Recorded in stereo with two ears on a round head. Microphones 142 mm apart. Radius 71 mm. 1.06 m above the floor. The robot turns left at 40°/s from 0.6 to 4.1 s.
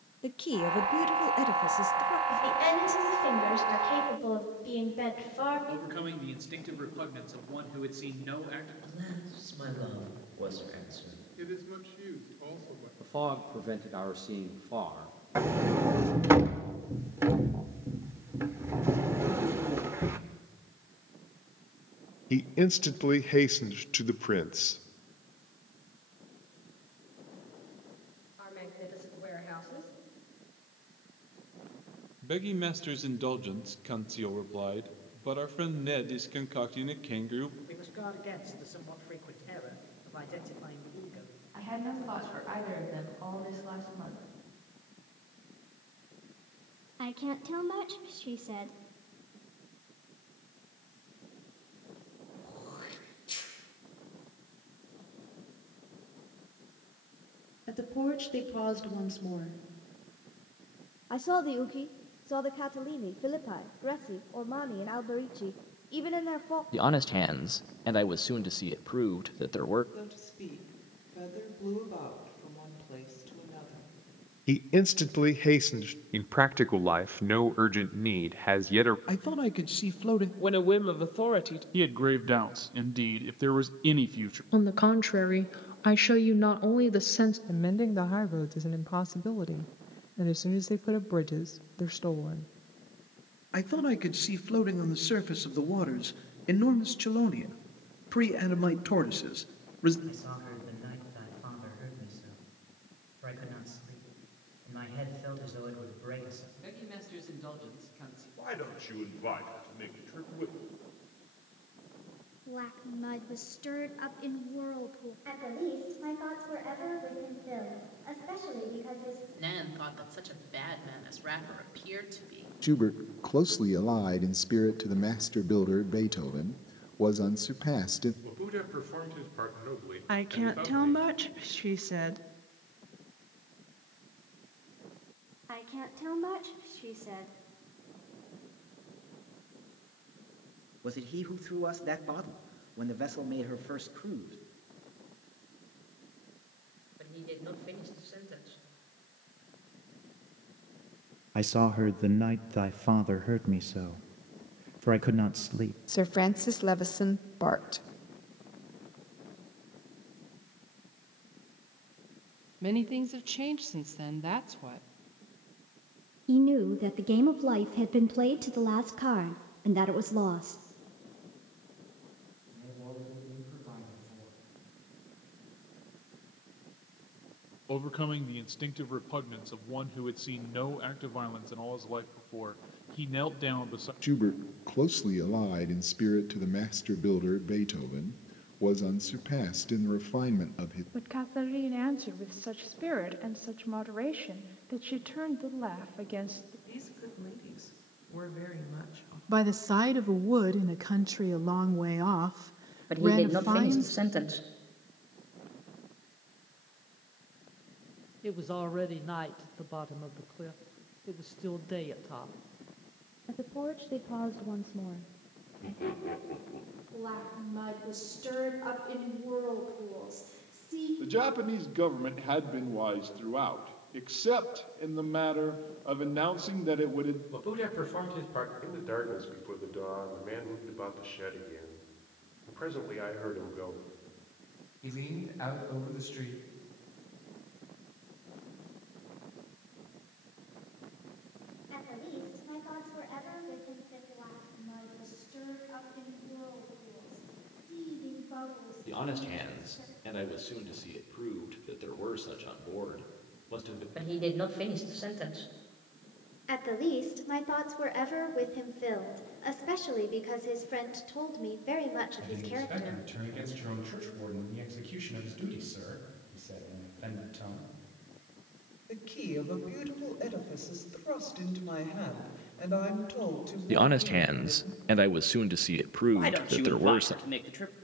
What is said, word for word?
The key of a beautiful edifice is trust. The innocent fingers are capable of being bent far. Overcoming the instinctive repugnance of one who had seen no act. Alas, my love, was her answer. It is much used also by... The fog prevented our seeing far. He instantly hastened to the prince. Our magnificent warehouses. Begging master's indulgence, Conseil replied, but our friend Ned is concocting a kangaroo. We must guard against the somewhat frequent error of identifying the ego. I had no thoughts for either of them all this last month. I can't tell much, she said. At the porch they paused once more. I saw the Uki, saw the Catalini, Philippi, Greci, Ormani, and Alberici, even in their fall. The honest hands, and I was soon to see it proved that their work, so to speak, feather blew about from one place to another. He instantly hastened. In practical life, no urgent need has yet a... I thought I could see floating... When a whim of authority... He had grave doubts, indeed, if there was any future. On the contrary, I show you not only the sense... And mending the high roads is an impossibility. And as soon as they put up bridges, they're stolen. I thought I could see floating on the surface of the waters enormous chelonia, pre-Adamite tortoises. Res- I saw her the night thy father heard me so, for I could not sleep. My head felt as though it would break us. Begging master's indulgence, Conseil. Why don't you invite her to make a trip with you? Black mud was stirred up in whirlpool. At the least, my thoughts were ever with him filled, especially because his... Nan thought that such a bad man as Rapper appeared to be. Schubert, closely allied in spirit to the master builder Beethoven, was unsurpassed. Laputa performed his part nobly. I can't tell much, she said. I can't tell much, she said. Was it he who threw us that bottle when the vessel made her first cruise? But he did not finish the sentence. I saw her the night thy father heard me so, for I could not sleep. Sir Francis Levison barked. Many things have changed since then, that's what. He knew that the game of life had been played to the last card, and that it was lost. Overcoming the instinctive repugnance of one who had seen no act of violence in all his life before, he knelt down beside... Schubert, closely allied in spirit to the master builder Beethoven, was unsurpassed in the refinement of his... But Catherine answered with such spirit and such moderation that she turned the laugh against... These good ladies were very much... By the side of a wood in a country a long way off... But he did not finish the sentence. It was already night at the bottom of the cliff. It was still day at top. At the porch they paused once more. Black mud was stirred up in whirlpools. See... The Japanese government had been wise throughout, except in the matter of announcing that it would... Laputa performed his part. In the darkness before the dawn, the man moved about the shed again. And presently I heard him go. He leaned out over the street. At the least, my thoughts were ever with him. That black mud was stirred up in whirlpools, seething bubbles... The honest hands, and I was soon to see it proved that there were such on board, must have been... But he did not finish the sentence. At the least, my thoughts were ever with him filled, especially because his friend told me very much of his character. I didn't expect you to turn against your own churchwarden in the execution of his duties, sir, he said in an offended tone. The key of a beautiful edifice is thrust into my hand, and I'm told to... The honest hands, and I was soon to see it proved that there were some... to make the trip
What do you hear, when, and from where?
0.2 s a woman speaking: 145° left, 1.0 m; by 2.2 s 80° left, 1.0 m
2.3 s a woman speaking: 125° left, 6 m; by 5.6 s 55° left, 6 m
5.7 s a man speaking: 70° right (ahead or behind), 3.5 m
8.8 s a man speaking: 80° right, 5.5 m
11.4 s a woman speaking: 75° right (ahead or behind), 3.5 m
13.0 s a man speaking: 25° right (ahead or behind), 1.6 m
15.3 s a sliding door: 15° right (ahead or behind), 1.1 m
22.3 s a man speaking: 45° left (ahead or behind), 0.8 m
28.4 s a woman speaking: 65° left (ahead or behind), 6.5 m
32.2 s a man speaking: 40° right (ahead or behind), 1.3 m
37.7 s a man speaking: 85° left, 4.5 m
41.5 s a woman speaking: 20° right (ahead or behind), 9.5 m
47.0 s a woman speaking: 35° right (ahead or behind), 1.4 m
52.4 s throat clearing: 30° left (ahead or behind), 3.5 m
57.7 s a woman speaking: 50° left (ahead or behind), 3 m
61.1 s a woman speaking: 25° left (ahead or behind), 0.8 m
66.7 s a man speaking: 25° left (ahead or behind), 0.6 m
69.9 s a woman speaking: 45° left (ahead or behind), 4 m
74.5 s a man speaking: 50° left (ahead or behind), 0.7 m
76.1 s a man speaking: 15° right (ahead or behind), 0.5 m
79.1 s a man speaking: 35° left (ahead or behind), 1.2 m
80.4 s a woman speaking: 35° left (ahead or behind), 0.9 m
81.7 s a man speaking: 25° right (ahead or behind), 0.5 m
84.5 s a woman speaking: 65° left (ahead or behind), 1.0 m
87.5 s a woman speaking: 25° left (ahead or behind), 0.6 m
93.5 s a man speaking: 70° left (ahead or behind), 1.4 m
100.1 s a man speaking: 85° right, 6.5 m
106.6 s a man speaking: 5° left (ahead or behind), 8 m
108.4 s a man speaking: 75° left (ahead or behind), 5.5 m
112.5 s a woman speaking: 65° left (ahead or behind), 1.8 m
115.2 s a woman speaking: 15° right (ahead or behind), 5 m
119.4 s a woman speaking: 85° right, 4 m
122.6 s a man speaking: 25° left (ahead or behind), 0.9 m
128.2 s a man speaking: 70° right (ahead or behind), 4 m
130.1 s a woman speaking: 75° right (ahead or behind), 1.1 m
135.5 s a woman speaking: 15° right (ahead or behind), 3 m
140.8 s a man speaking: 75° right (ahead or behind), 1.7 m
147.0 s a woman speaking: 85° right, 5 m
151.3 s a man speaking: 45° right (ahead or behind), 0.5 m
155.9 s a woman speaking: 25° left (ahead or behind), 0.9 m
162.6 s a woman speaking: 40° right (ahead or behind), 1.0 m
166.3 s a woman speaking: 50° right (ahead or behind), 0.9 m
172.5 s a man speaking: 20° right (ahead or behind), 8 m
177.7 s a man speaking: 30° left (ahead or behind), 0.9 m
184.0 s a man speaking: 50° left (ahead or behind), 1.1 m
190.9 s a woman speaking: 10° right (ahead or behind), 1.8 m
196.7 s a woman speaking: 75° left (ahead or behind), 5 m
199.3 s a woman speaking: 20° right (ahead or behind), 0.7 m
202.9 s a woman speaking: 20° right (ahead or behind), 1.9 m
208.2 s a man speaking: centre (ahead or behind), 1.0 m
213.3 s a woman speaking: 15° left (ahead or behind), 1.0 m
215.6 s laughter: 60° left (ahead or behind), 4 m
216.9 s a woman speaking: 25° right (ahead or behind), 4.5 m
221.0 s a man speaking: 35° right (ahead or behind), 2.0 m
227.3 s a man speaking: 40° left (ahead or behind), 5 m
228.6 s a man speaking: 5° left (ahead or behind), 5 m
234.8 s a man speaking: 20° left (ahead or behind), 6.5 m
241.7 s a woman speaking: 30° left (ahead or behind), 7.5 m
244.1 s a woman speaking: 25° left (ahead or behind), 8 m
248.8 s a man speaking: 40° left (ahead or behind), 4 m
253.9 s a woman speaking: 5° right (ahead or behind), 5.5 m
256.5 s a woman speaking: 50° left (ahead or behind), 3 m
262.2 s a man speaking: 40° right (ahead or behind), 8.5 m
268.9 s a woman speaking: 55° left (ahead or behind), 6.5 m
273.7 s a man speaking: 55° right (ahead or behind), 0.6 m
276.1 s a man speaking: 50° left (ahead or behind), 2 m